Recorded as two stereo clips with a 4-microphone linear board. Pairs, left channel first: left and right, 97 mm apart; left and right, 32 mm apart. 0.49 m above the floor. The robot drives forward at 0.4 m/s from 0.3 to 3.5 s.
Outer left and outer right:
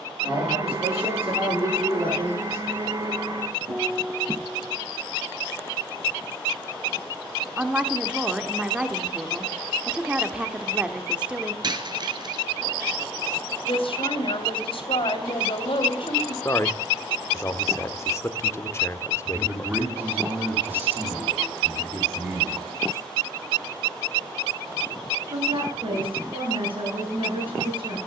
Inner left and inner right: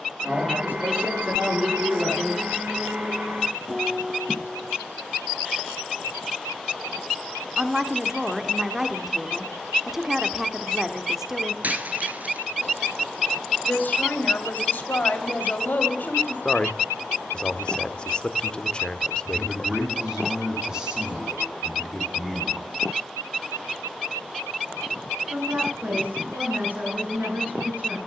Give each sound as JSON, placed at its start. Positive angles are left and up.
{"t": 0.2, "sound": "a man speaking", "side_deg": -75, "distance_m": 9.5}
{"t": 3.7, "sound": "a guitar", "side_deg": -60, "distance_m": 9.5}
{"t": 7.6, "sound": "a woman speaking", "side_deg": -10, "distance_m": 1.3}
{"t": 11.6, "sound": "a dropped coin", "side_deg": -50, "distance_m": 1.5}
{"t": 13.7, "sound": "a woman speaking", "side_deg": 65, "distance_m": 3.0}
{"t": 16.4, "sound": "a man speaking", "side_deg": 30, "distance_m": 1.0}
{"t": 19.2, "sound": "a man speaking", "side_deg": -20, "distance_m": 5.0}
{"t": 25.3, "sound": "a woman speaking", "side_deg": -65, "distance_m": 7.5}